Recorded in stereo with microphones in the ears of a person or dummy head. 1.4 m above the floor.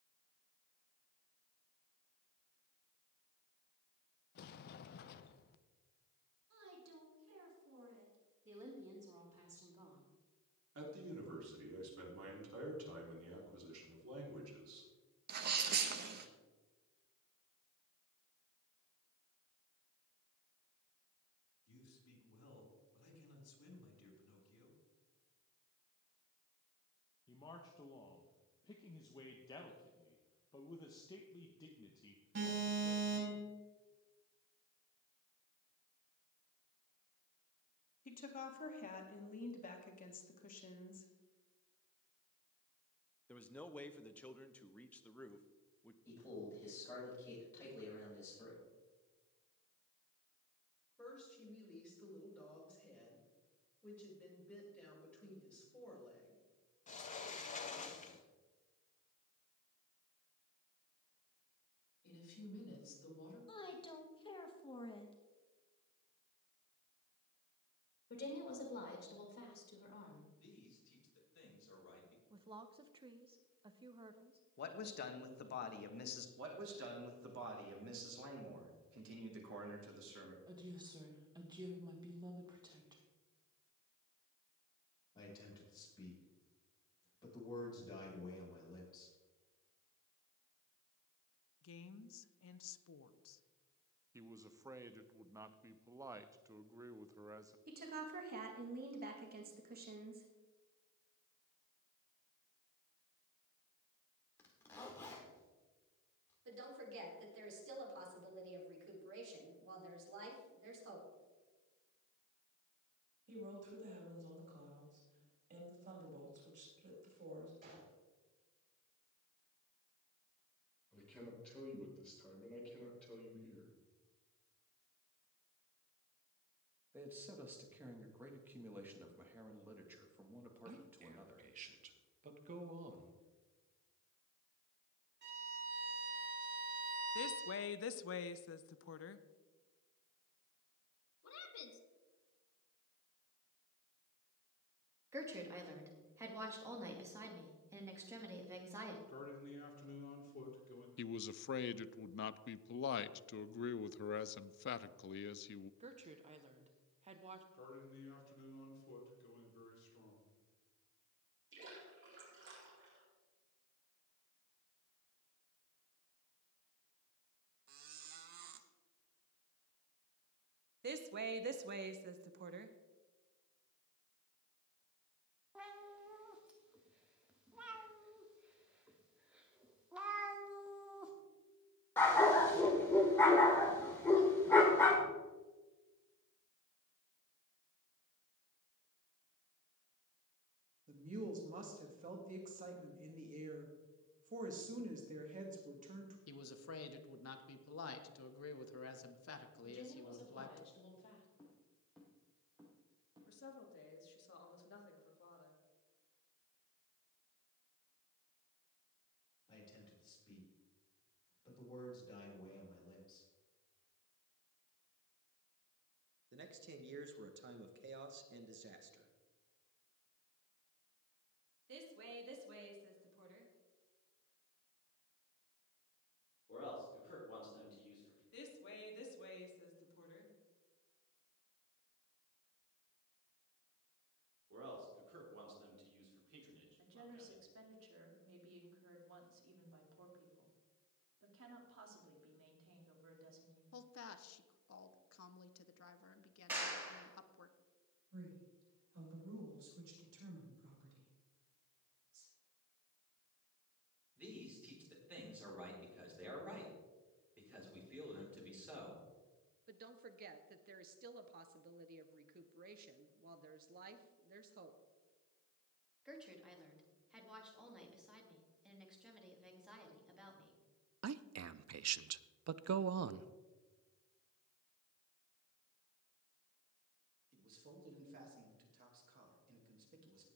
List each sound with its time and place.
4.3 s a sliding door: 55° left (ahead or behind), 0.7 m
6.5 s a woman speaking: 80° right, 3.5 m
8.4 s a woman speaking: 35° right (ahead or behind), 3 m
10.8 s a man speaking: 80° right, 3.5 m
15.3 s a sneeze: 50° right (ahead or behind), 1.1 m
21.7 s a man speaking: 85° left, 5.5 m
27.3 s a man speaking: 25° left (ahead or behind), 1.0 m
32.4 s an alarm: 65° right (ahead or behind), 6 m
38.0 s a woman speaking: 40° left (ahead or behind), 1.7 m
43.3 s a man speaking: 5° left (ahead or behind), 0.7 m
46.0 s a man speaking: 20° left (ahead or behind), 6.5 m
51.0 s a woman speaking: 10° left (ahead or behind), 5.5 m
56.9 s a sliding door: 35° left (ahead or behind), 0.8 m
62.0 s a woman speaking: 55° left (ahead or behind), 7 m
63.5 s a woman speaking: 25° left (ahead or behind), 1.5 m
68.1 s a woman speaking: 55° left (ahead or behind), 2 m
70.4 s a man speaking: 65° left (ahead or behind), 5.5 m
72.3 s a woman speaking: 20° right (ahead or behind), 0.8 m
74.6 s a man speaking: 55° left (ahead or behind), 1.3 m
76.4 s a man speaking: 70° right (ahead or behind), 2.5 m
80.5 s a woman speaking: 20° right (ahead or behind), 1.8 m
85.2 s a man speaking: 25° left (ahead or behind), 6 m
91.6 s a woman speaking: 70° left (ahead or behind), 0.8 m
94.1 s a man speaking: 15° right (ahead or behind), 0.6 m
97.7 s a woman speaking: 45° right (ahead or behind), 1.7 m
104.4 s a zipper: 15° left (ahead or behind), 2.5 m
106.5 s a woman speaking: 70° right (ahead or behind), 4 m
113.3 s a woman speaking: 50° right (ahead or behind), 6 m
117.6 s a gunshot: 50° right (ahead or behind), 5.5 m
120.9 s a man speaking: 5° left (ahead or behind), 5 m
126.9 s a man speaking: 10° right (ahead or behind), 1.8 m
130.7 s a man speaking: 45° right (ahead or behind), 1.6 m
135.2 s a violin: 55° right (ahead or behind), 1.6 m
137.2 s a woman speaking: 65° left (ahead or behind), 0.7 m
141.2 s a woman speaking: 80° left, 1.6 m
145.1 s a woman speaking: 15° right (ahead or behind), 2.5 m
149.1 s a man speaking: 45° left (ahead or behind), 1.9 m
151.0 s a man speaking: 60° left (ahead or behind), 0.5 m
155.8 s a woman speaking: 30° right (ahead or behind), 1.1 m
157.5 s a man speaking: 65° left (ahead or behind), 4 m
161.5 s a splash: 60° right (ahead or behind), 4 m
167.7 s a squeak: 50° right (ahead or behind), 1.0 m
170.8 s a woman speaking: 55° right (ahead or behind), 0.8 m
175.6 s a cat meowing: 5° right (ahead or behind), 1.4 m
182.0 s a dog barking: 15° left (ahead or behind), 1.8 m
190.9 s a woman speaking: 35° right (ahead or behind), 1.5 m
196.3 s a man speaking: 75° left (ahead or behind), 1.4 m
199.6 s a woman speaking: 35° left (ahead or behind), 5.5 m
201.4 s footsteps: 20° left (ahead or behind), 3 m; by 203.3 s 25° right (ahead or behind), 3.5 m
203.3 s a woman speaking: 65° left (ahead or behind), 2.5 m
209.5 s a man speaking: 30° left (ahead or behind), 6 m
216.3 s a man speaking: 55° right (ahead or behind), 1.3 m
221.7 s a woman speaking: 70° right (ahead or behind), 3 m
226.5 s a man speaking: 45° left (ahead or behind), 4 m
228.3 s a woman speaking: 65° left (ahead or behind), 3 m
234.5 s a man speaking: 65° right (ahead or behind), 4.5 m
236.8 s a woman speaking: 75° right (ahead or behind), 2.5 m
243.7 s a woman speaking: 75° left (ahead or behind), 1.0 m
246.5 s a clap: 10° right (ahead or behind), 5.5 m
248.1 s a man speaking: 80° right, 6.5 m
254.2 s a man speaking: 5° right (ahead or behind), 4.5 m
259.7 s a woman speaking: 50° right (ahead or behind), 1.0 m
266.1 s a woman speaking: centre (ahead or behind), 3 m
271.0 s a man speaking: 80° right, 0.5 m
277.3 s a man speaking: 50° right (ahead or behind), 2.5 m